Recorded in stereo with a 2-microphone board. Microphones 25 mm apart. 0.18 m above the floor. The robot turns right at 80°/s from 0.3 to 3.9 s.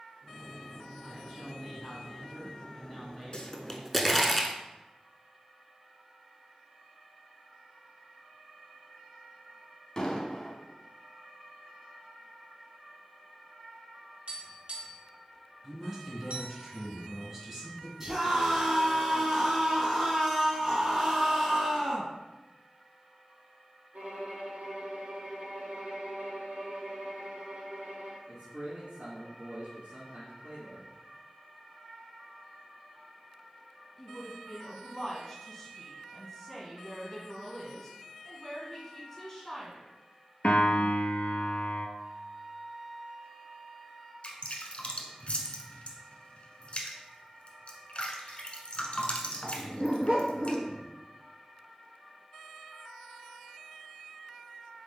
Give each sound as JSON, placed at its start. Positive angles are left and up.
{"t": 1.0, "sound": "a man speaking", "side_deg": 20, "distance_m": 1.3}
{"t": 3.3, "sound": "a pop", "side_deg": 40, "distance_m": 0.6}
{"t": 10.0, "sound": "an explosion", "side_deg": 25, "distance_m": 0.8}
{"t": 14.3, "sound": "tapping", "side_deg": -65, "distance_m": 1.6}
{"t": 15.6, "sound": "a woman speaking", "side_deg": -20, "distance_m": 1.5}
{"t": 18.0, "sound": "a scream", "side_deg": -15, "distance_m": 1.1}
{"t": 23.9, "sound": "a violin", "side_deg": -85, "distance_m": 1.1}
{"t": 28.3, "sound": "a man speaking", "side_deg": -45, "distance_m": 1.6}
{"t": 34.0, "sound": "a woman speaking", "side_deg": 5, "distance_m": 1.2}
{"t": 40.4, "sound": "a piano", "side_deg": 55, "distance_m": 0.5}
{"t": 42.0, "sound": "a flute", "side_deg": -5, "distance_m": 0.7}
{"t": 44.2, "sound": "dripping", "side_deg": 50, "distance_m": 0.7}
{"t": 49.5, "sound": "a dog barking", "side_deg": -75, "distance_m": 1.8}